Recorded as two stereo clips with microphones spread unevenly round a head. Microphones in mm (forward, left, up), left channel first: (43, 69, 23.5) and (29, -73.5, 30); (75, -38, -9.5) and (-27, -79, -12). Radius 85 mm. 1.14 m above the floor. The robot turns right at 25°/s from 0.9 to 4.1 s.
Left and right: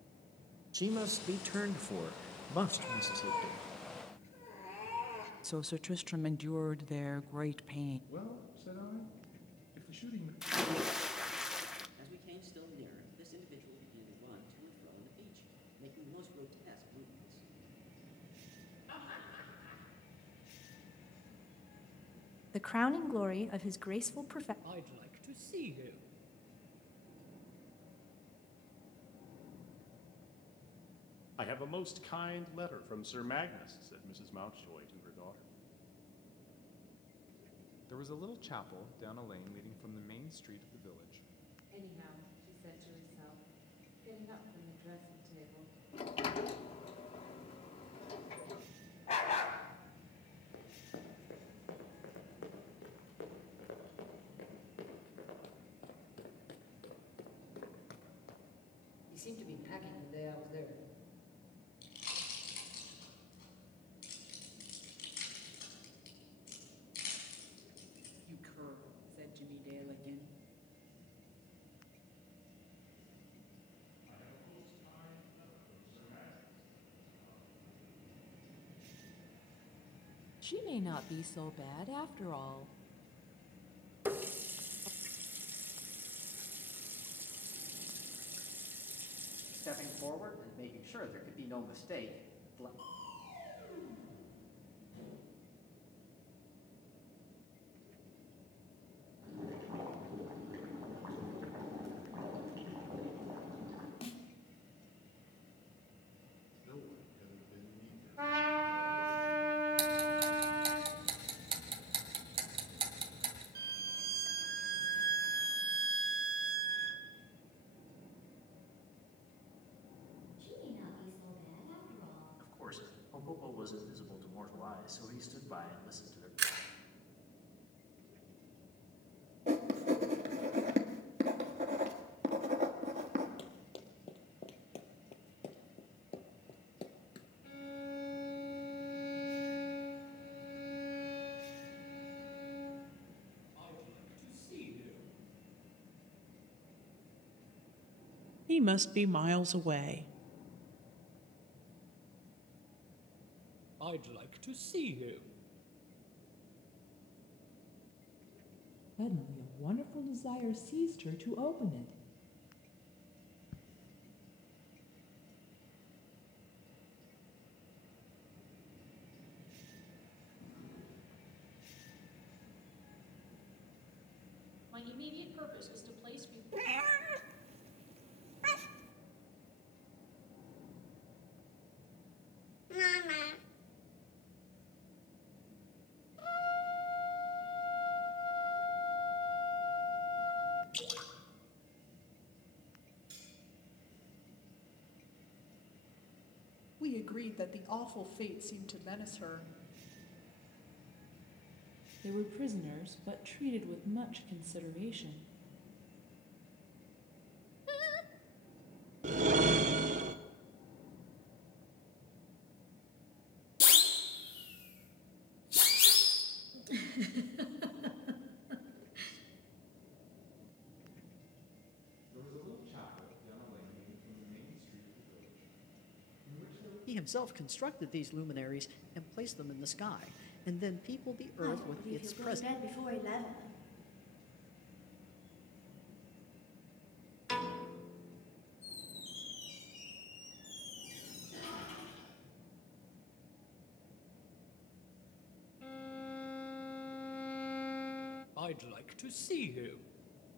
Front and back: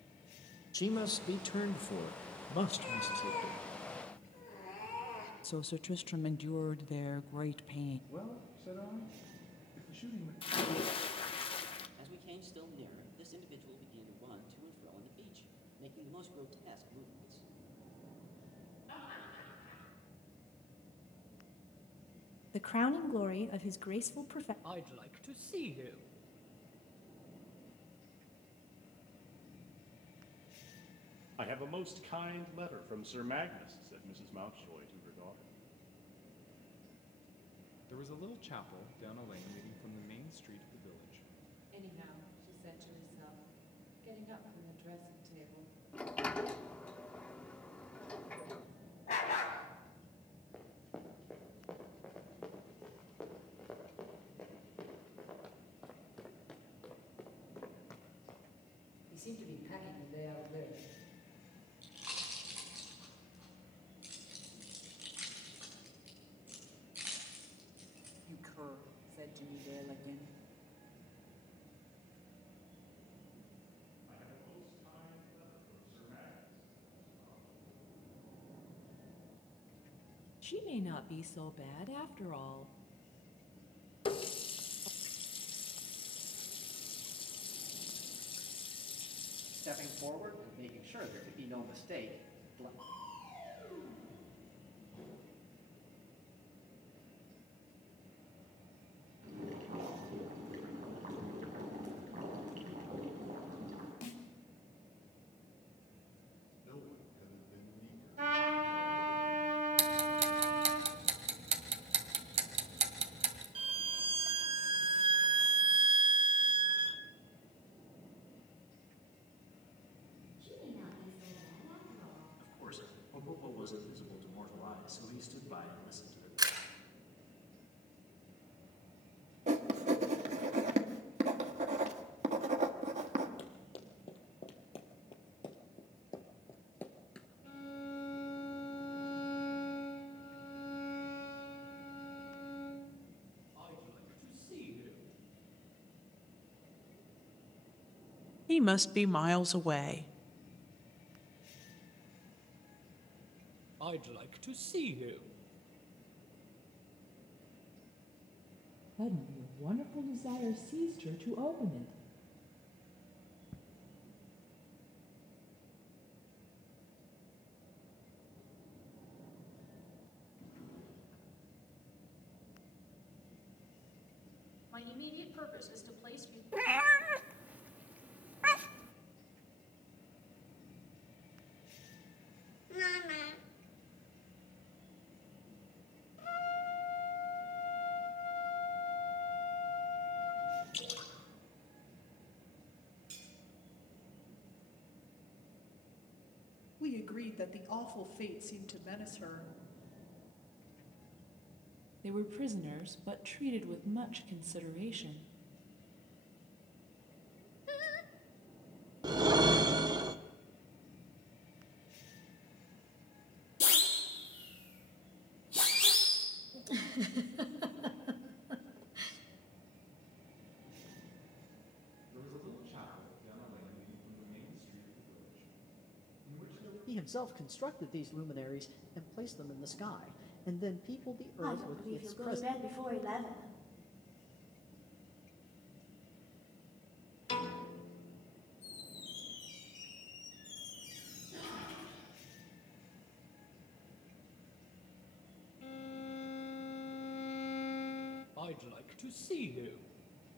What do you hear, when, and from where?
0.7 s a man speaking: 30° right, 1.2 m; by 3.7 s 35° left, 1.2 m
2.7 s a cat meowing: 10° left, 6 m; by 5.3 s 45° left, 6 m
5.4 s a woman speaking: 10° right, 0.7 m
8.1 s a man speaking: 95° left, 1.9 m
10.4 s a splash: 10° right, 1.3 m
12.0 s a man speaking: 130° right, 2.5 m
18.9 s laughter: 60° left, 6 m
22.5 s a woman speaking: straight ahead, 1.1 m
24.6 s a man speaking: 85° right, 1.0 m
31.4 s a man speaking: 145° left, 1.1 m
37.9 s a man speaking: 30° left, 1.0 m
41.7 s a woman speaking: 170° right, 4.5 m
45.9 s a sliding door: 85° left, 0.7 m
49.1 s a dog barking: 40° left, 3.5 m
50.5 s running footsteps: 110° left, 3 m; by 55.3 s 100° left, 8 m
55.4 s footsteps: 125° left, 1.6 m; by 58.6 s 80° left, 2.5 m
59.1 s a man speaking: 65° left, 5 m
61.8 s a pop: 120° left, 6.5 m
68.2 s a woman speaking: 100° right, 2.5 m
74.1 s a man speaking: 135° left, 9.5 m
80.4 s a woman speaking: 30° left, 1.1 m
84.0 s a running tap: 20° right, 0.8 m
89.5 s a man speaking: 155° left, 3 m
92.8 s crushing: 100° left, 8.5 m
99.2 s boiling: 165° right, 6 m
104.0 s a snare drum: 35° left, 3 m
106.6 s a man speaking: 45° left, 3.5 m
108.2 s a trumpet: 170° right, 4 m
109.8 s ticking: 155° right, 1.9 m
113.5 s a violin: 130° right, 1.1 m
120.4 s a woman speaking: 130° left, 9 m
122.4 s a man speaking: 20° left, 6.5 m
126.4 s a camera shutter: 110° right, 3.5 m
129.5 s writing: 150° right, 1.4 m
133.4 s running footsteps: 35° left, 2.5 m; by 137.3 s 95° left, 1.2 m
137.4 s a violin: 70° left, 7 m
143.6 s a man speaking: 140° left, 8 m
148.5 s a woman speaking: 70° right, 0.6 m
153.8 s a man speaking: 145° right, 0.8 m
159.0 s a woman speaking: 140° left, 0.9 m
163.5 s ticking: 100° left, 1.0 m
170.4 s a drawer: 85° left, 6 m
174.7 s a woman speaking: 35° right, 3.5 m
176.5 s a cat meowing: 85° right, 0.7 m
182.7 s a child speaking: 50° left, 0.7 m
186.2 s a trumpet: 30° left, 0.7 m
190.7 s dripping: 5° left, 7 m
193.1 s cutlery clinking: 160° right, 8 m
196.8 s a woman speaking: 30° left, 2 m
202.0 s a woman speaking: 150° right, 1.3 m
207.7 s singing: 30° left, 0.6 m
209.0 s a whoosh: 120° right, 0.8 m
213.6 s a siren: 70° left, 3 m; by 216.2 s 110° left, 5 m
216.5 s a giggle: 110° right, 1.8 m
222.1 s a man speaking: 150° right, 7.5 m
226.9 s a man speaking: 85° left, 0.8 m
231.4 s a woman speaking: 125° left, 3 m
237.3 s a piano: 5° right, 4.5 m
238.6 s a squeak: 45° left, 6 m
241.3 s a cough: 140° left, 9 m
245.6 s a violin: 5° left, 0.5 m
248.4 s a man speaking: 75° left, 1.1 m